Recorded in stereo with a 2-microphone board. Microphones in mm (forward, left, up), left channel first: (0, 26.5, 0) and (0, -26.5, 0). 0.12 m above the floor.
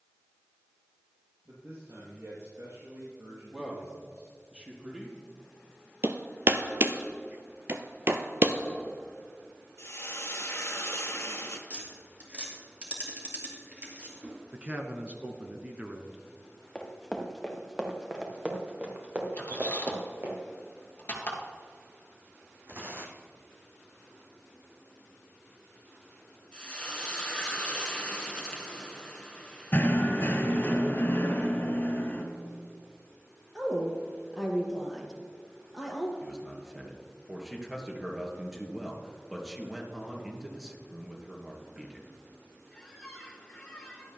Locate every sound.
1.4 s a man speaking: 65° right (ahead or behind), 3 m
3.5 s a man speaking: 20° right (ahead or behind), 3 m
6.0 s hammering: 50° right (ahead or behind), 0.8 m
9.8 s frying: 60° left (ahead or behind), 1.3 m
11.7 s tapping: 25° right (ahead or behind), 3 m
14.5 s a man speaking: 25° right (ahead or behind), 1.2 m
16.8 s running footsteps: 15° left (ahead or behind), 2 m; by 20.4 s 40° right (ahead or behind), 3.5 m
19.4 s a squeak: 40° left (ahead or behind), 1.7 m
22.7 s tearing paper: 50° right (ahead or behind), 1.4 m
26.5 s frying: 20° left (ahead or behind), 1.5 m
29.7 s knocking: 45° left (ahead or behind), 2 m
33.5 s a woman speaking: 10° right (ahead or behind), 2.5 m
36.2 s a man speaking: 10° right (ahead or behind), 2 m
42.7 s a squeak: centre (ahead or behind), 4.5 m